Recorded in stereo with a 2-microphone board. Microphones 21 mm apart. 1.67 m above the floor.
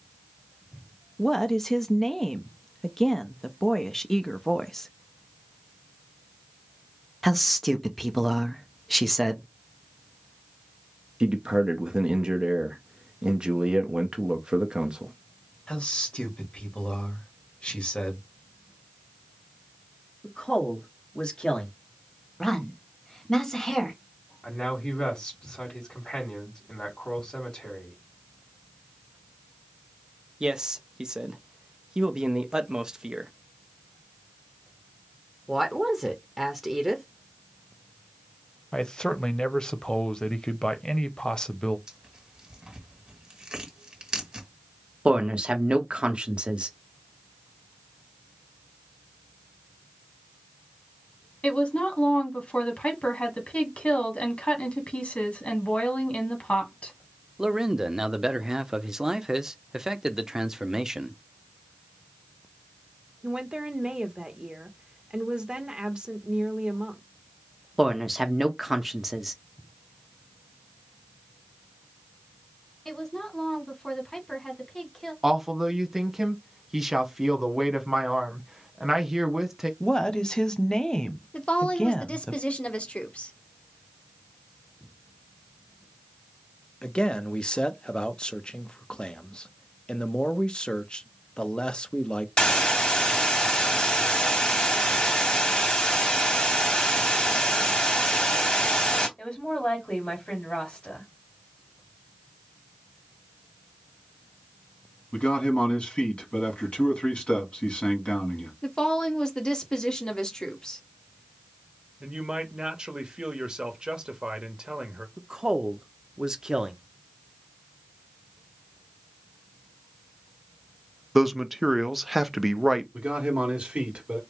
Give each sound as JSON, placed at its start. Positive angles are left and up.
{"t": 1.2, "sound": "a woman speaking", "side_deg": 20, "distance_m": 0.6}
{"t": 7.2, "sound": "a man speaking", "side_deg": 10, "distance_m": 0.6}
{"t": 11.2, "sound": "a man speaking", "side_deg": -40, "distance_m": 0.7}
{"t": 15.7, "sound": "a man speaking", "side_deg": 65, "distance_m": 1.7}
{"t": 20.2, "sound": "a woman speaking", "side_deg": 45, "distance_m": 1.3}
{"t": 22.4, "sound": "a woman speaking", "side_deg": 25, "distance_m": 1.4}
{"t": 24.4, "sound": "a man speaking", "side_deg": 45, "distance_m": 2.5}
{"t": 30.4, "sound": "a man speaking", "side_deg": -30, "distance_m": 0.5}
{"t": 35.5, "sound": "a woman speaking", "side_deg": 5, "distance_m": 0.9}
{"t": 38.7, "sound": "a man speaking", "side_deg": 40, "distance_m": 0.7}
{"t": 41.9, "sound": "tearing paper", "side_deg": -35, "distance_m": 1.7}
{"t": 45.0, "sound": "a woman speaking", "side_deg": -60, "distance_m": 0.9}
{"t": 51.4, "sound": "a woman speaking", "side_deg": 85, "distance_m": 1.5}
{"t": 57.4, "sound": "a man speaking", "side_deg": -25, "distance_m": 0.6}
{"t": 63.2, "sound": "a woman speaking", "side_deg": -45, "distance_m": 1.0}
{"t": 67.8, "sound": "a woman speaking", "side_deg": 0, "distance_m": 0.7}
{"t": 72.8, "sound": "a woman speaking", "side_deg": 20, "distance_m": 1.5}
{"t": 75.2, "sound": "a man speaking", "side_deg": -15, "distance_m": 1.0}
{"t": 79.8, "sound": "a woman speaking", "side_deg": 35, "distance_m": 0.7}
{"t": 81.3, "sound": "a woman speaking", "side_deg": 75, "distance_m": 0.9}
{"t": 86.8, "sound": "a man speaking", "side_deg": 50, "distance_m": 0.6}
{"t": 92.4, "sound": "a hiss", "side_deg": 50, "distance_m": 2.5}
{"t": 99.2, "sound": "a woman speaking", "side_deg": 65, "distance_m": 2.5}
{"t": 105.1, "sound": "a man speaking", "side_deg": 70, "distance_m": 2.0}
{"t": 108.6, "sound": "a woman speaking", "side_deg": 40, "distance_m": 1.2}
{"t": 112.0, "sound": "a man speaking", "side_deg": -40, "distance_m": 1.2}
{"t": 115.2, "sound": "a woman speaking", "side_deg": -30, "distance_m": 0.7}
{"t": 121.2, "sound": "a man speaking", "side_deg": -5, "distance_m": 0.5}
{"t": 122.9, "sound": "a man speaking", "side_deg": -65, "distance_m": 1.6}